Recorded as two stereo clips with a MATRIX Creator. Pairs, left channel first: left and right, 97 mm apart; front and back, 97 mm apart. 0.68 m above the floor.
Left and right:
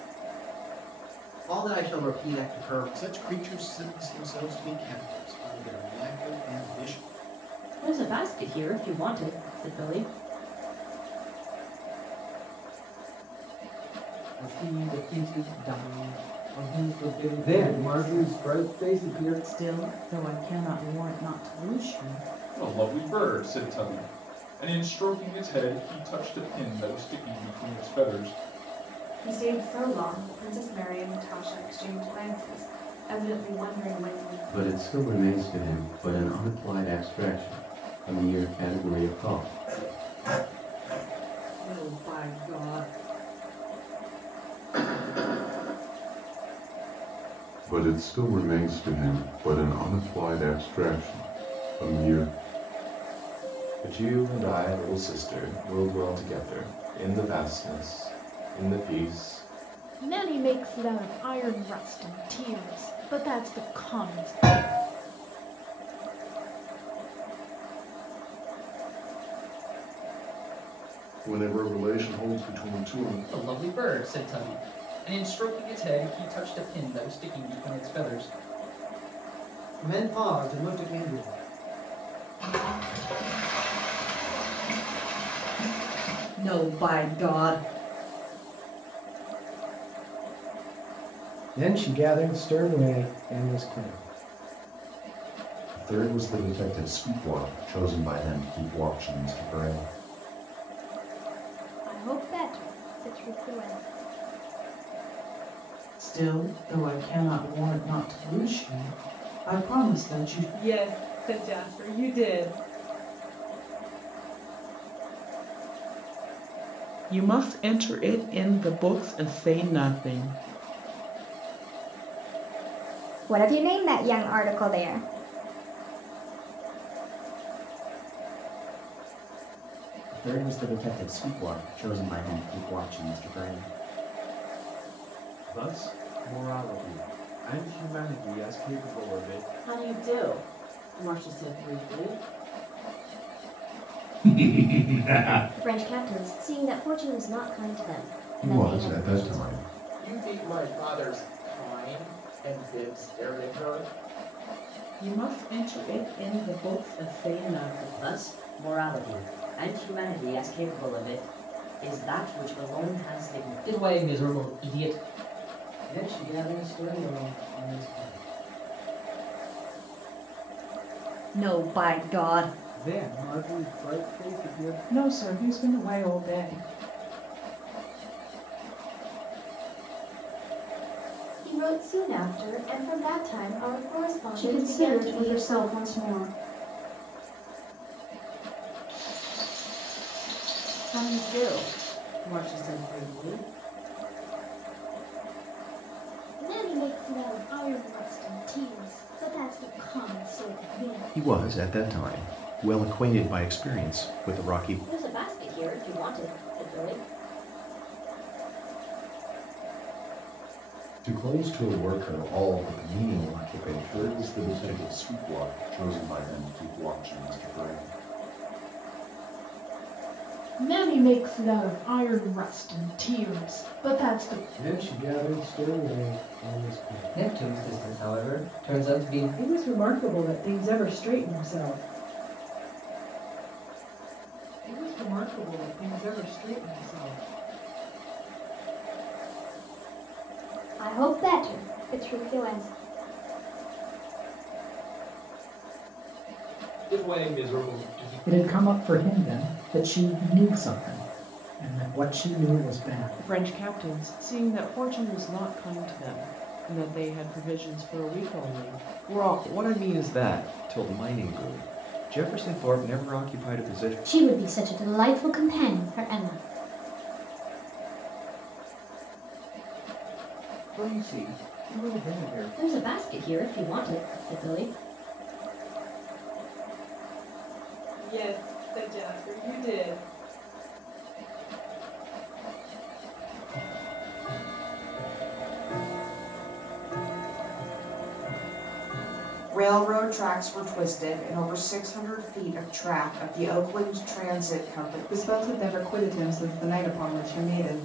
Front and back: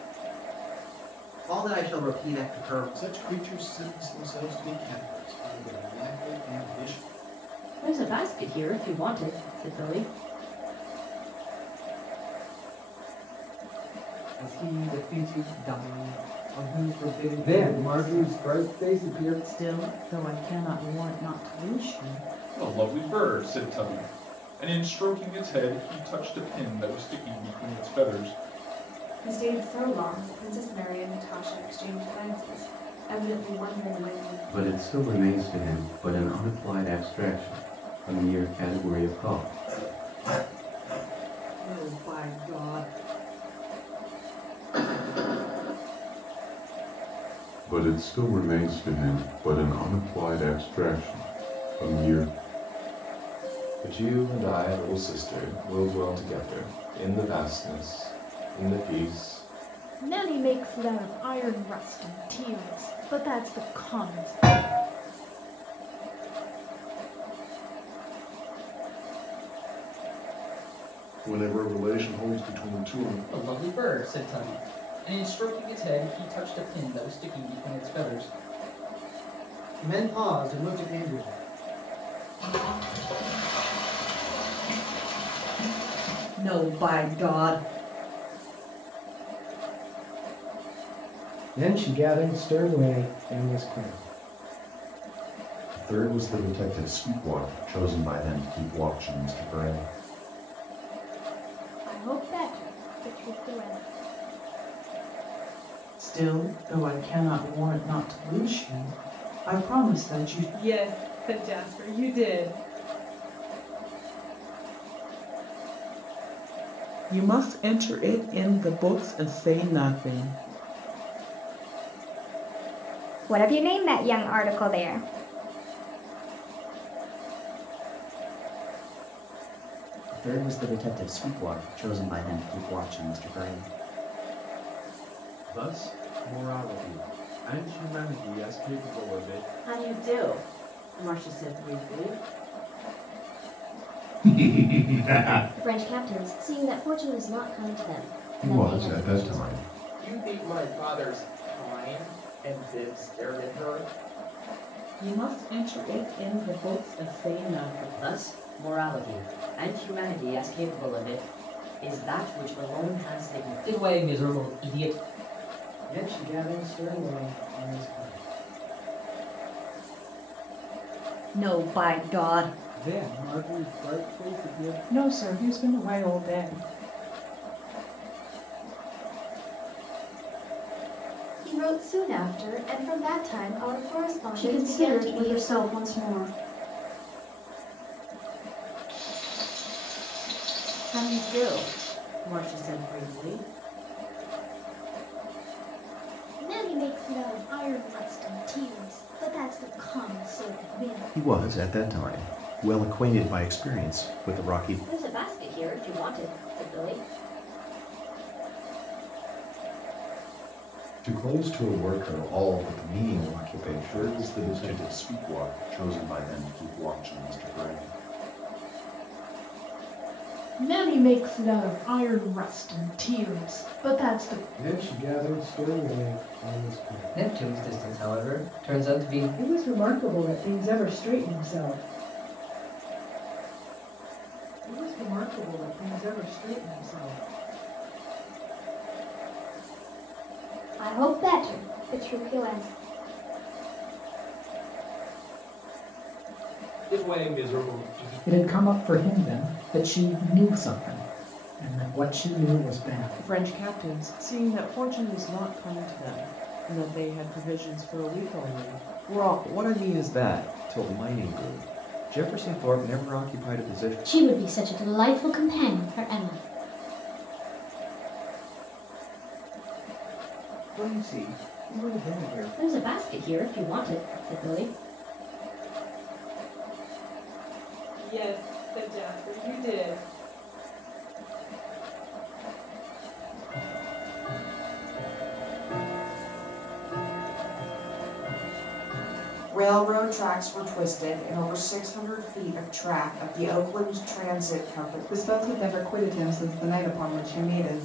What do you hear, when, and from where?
1.5 s a man speaking: 125° left, 2.5 m
3.0 s a man speaking: 5° left, 1.2 m
7.8 s a woman speaking: 45° right, 1.5 m
14.4 s a man speaking: 60° left, 1.8 m
17.4 s a man speaking: 35° left, 2 m
19.4 s a woman speaking: 60° right, 0.6 m
22.6 s a man speaking: 120° left, 1.3 m
29.2 s a woman speaking: 10° right, 1.7 m
34.5 s a man speaking: 65° left, 2.5 m
39.7 s sawing: 25° left, 1.7 m
41.6 s a woman speaking: 145° right, 1.2 m
44.7 s a cough: 40° left, 2.5 m
47.7 s a man speaking: 40° right, 1.2 m
51.4 s a squeak: 50° left, 1.5 m
53.8 s a man speaking: 35° right, 1.3 m
60.0 s a woman speaking: 35° left, 0.6 m
64.4 s a thud: 105° left, 2.5 m
71.2 s a man speaking: 120° right, 1.4 m
73.3 s a man speaking: 5° left, 2 m
79.8 s a man speaking: 135° left, 1.8 m
82.4 s a toilet flushing: 15° left, 0.6 m
86.4 s a woman speaking: 125° left, 1.0 m
91.6 s a man speaking: 165° right, 0.8 m
95.8 s a man speaking: 125° right, 1.5 m
101.9 s a woman speaking: 20° left, 0.6 m
106.0 s a woman speaking: 120° left, 1.9 m
110.5 s a woman speaking: 130° left, 0.9 m
117.1 s a woman speaking: 160° right, 0.5 m
123.3 s a woman speaking: 65° right, 0.6 m
130.1 s a man speaking: 105° left, 0.8 m
135.5 s a man speaking: 140° left, 2 m
139.7 s a woman speaking: 80° left, 2 m
144.2 s laughter: 145° right, 1.0 m
145.6 s a woman speaking: 165° right, 0.7 m
148.4 s a man speaking: 65° right, 1.4 m
150.0 s a woman speaking: 65° left, 2.5 m
155.0 s a woman speaking: 140° left, 0.8 m
158.0 s a man speaking: 55° left, 1.5 m
163.7 s a man speaking: 130° left, 2 m
165.9 s a man speaking: 120° left, 2 m
171.3 s a woman speaking: 135° right, 0.6 m
172.8 s a man speaking: 135° left, 0.7 m
174.9 s a woman speaking: 70° left, 1.1 m
181.4 s a woman speaking: 90° left, 1.7 m
184.3 s a woman speaking: 60° left, 3 m
188.9 s frying: 80° left, 2.0 m
190.9 s a woman speaking: 120° left, 0.9 m
196.4 s a woman speaking: 95° left, 1.6 m
201.2 s a man speaking: 30° left, 0.6 m
204.9 s a woman speaking: 60° left, 2 m
211.0 s a man speaking: 80° right, 1.4 m
213.8 s a man speaking: 80° right, 0.9 m
220.6 s a woman speaking: 75° left, 1.3 m
224.6 s a man speaking: 45° right, 1.3 m
227.1 s a man speaking: 90° left, 2.5 m
229.4 s a woman speaking: 40° left, 1.7 m
234.7 s a woman speaking: 165° left, 1.8 m
240.8 s a woman speaking: 135° left, 1.7 m
246.9 s a man speaking: 60° left, 2.5 m
248.3 s a man speaking: 45° right, 0.9 m
253.2 s a woman speaking: 30° left, 0.7 m
259.4 s a man speaking: 25° left, 0.6 m
264.1 s a woman speaking: 35° right, 0.9 m
270.8 s a man speaking: 40° left, 2.5 m
272.6 s a woman speaking: 145° left, 1.8 m
278.0 s a woman speaking: 60° left, 3 m
283.1 s ticking: 45° left, 2 m
289.5 s a woman speaking: 25° left, 2 m
295.1 s a woman speaking: 45° left, 1.7 m